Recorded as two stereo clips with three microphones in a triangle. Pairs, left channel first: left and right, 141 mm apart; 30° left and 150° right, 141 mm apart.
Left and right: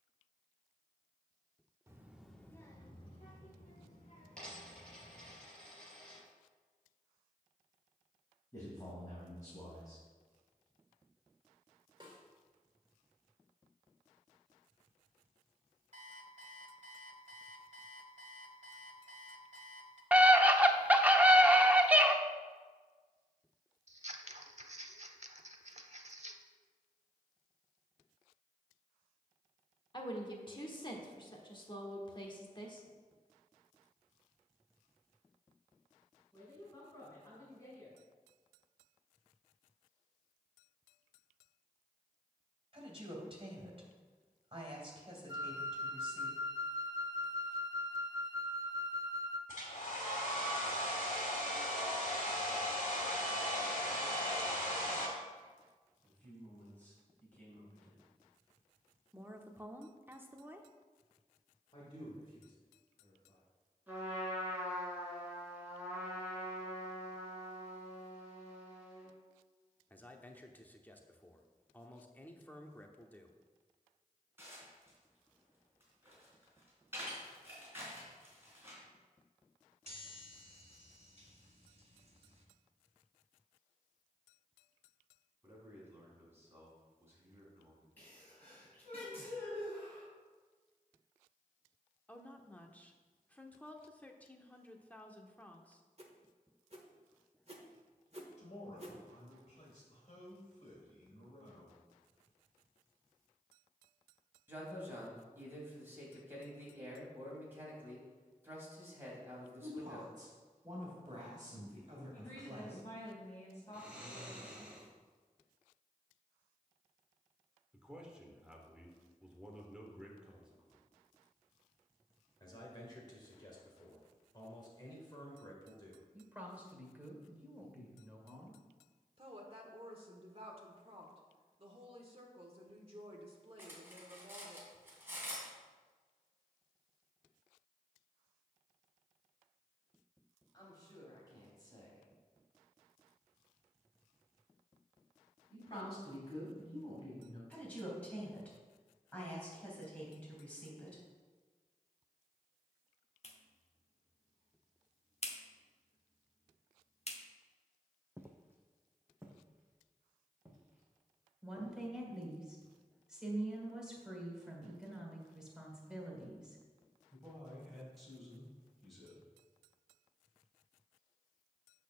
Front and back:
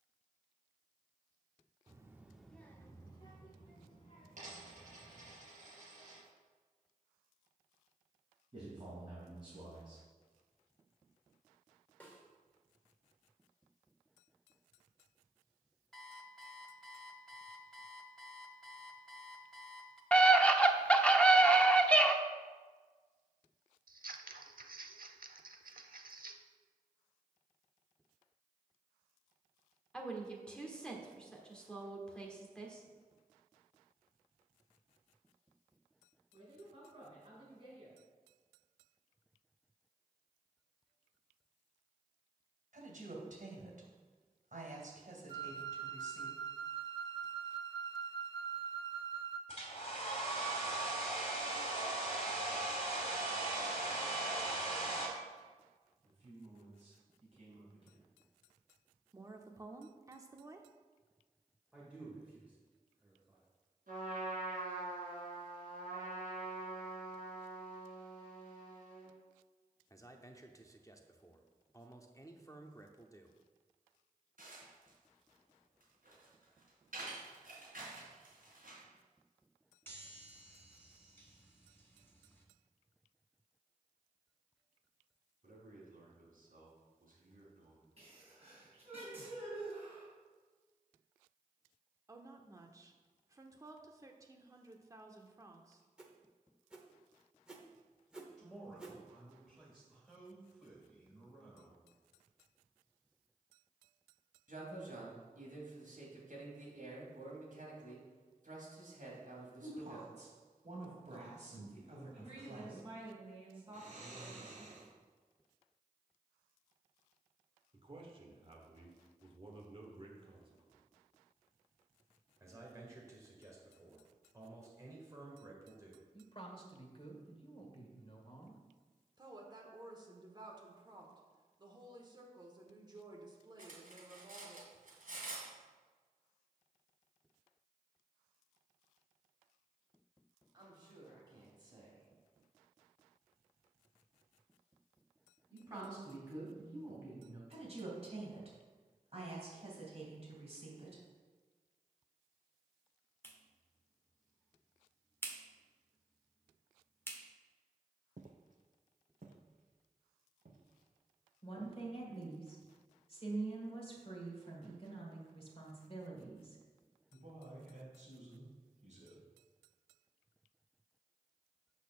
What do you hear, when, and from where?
1.9 s a child speaking: 130° right, 0.8 m; by 5.4 s 70° left, 2.5 m
4.4 s a dropped coin: 175° left, 4.5 m
8.5 s a man speaking: 155° left, 3 m
12.0 s a snare drum: 45° right, 1.8 m
15.9 s an alarm clock: 55° right, 1.1 m
20.1 s a scream: 35° right, 0.7 m
23.9 s scissors: 130° right, 0.7 m
29.9 s a woman speaking: 110° left, 1.3 m
36.3 s a man speaking: 160° left, 4.5 m
42.7 s a woman speaking: 140° right, 2.5 m
45.3 s a flute: 135° right, 0.6 m
49.5 s a hair dryer: 70° left, 2 m
56.0 s a man speaking: 170° left, 3.5 m
59.1 s a woman speaking: 140° right, 0.7 m
61.7 s a man speaking: 130° left, 2 m
63.9 s a trumpet: 165° right, 3 m
69.9 s a man speaking: 35° left, 0.7 m
74.4 s dishes clattering: 165° right, 3.5 m
79.9 s a chime: 45° right, 1.6 m
85.4 s a man speaking: 165° right, 3.5 m
88.0 s a sneeze: 170° left, 3.5 m
92.1 s a woman speaking: 165° left, 0.9 m
96.0 s a whoosh: 65° right, 1.1 m
98.4 s a man speaking: 125° left, 2 m
104.5 s a man speaking: 165° right, 3 m
109.6 s a woman speaking: 140° right, 2 m
112.1 s a woman speaking: 165° left, 3 m
113.7 s snoring: 170° right, 2 m
117.7 s a man speaking: 170° right, 1.6 m
122.4 s a man speaking: 145° left, 1.7 m
126.1 s a man speaking: 15° right, 1.8 m
129.2 s a woman speaking: 105° right, 1.2 m
133.6 s cutlery clinking: 165° right, 2.5 m
140.5 s a woman speaking: 155° left, 3.5 m
145.5 s a man speaking: 150° left, 3.5 m
147.5 s a woman speaking: 170° left, 3.5 m
153.2 s a clap: 100° left, 1.0 m
158.2 s footsteps: 160° right, 1.0 m; by 161.8 s 170° right, 3.5 m
161.4 s a woman speaking: 5° right, 2 m
167.1 s a man speaking: straight behind, 3.5 m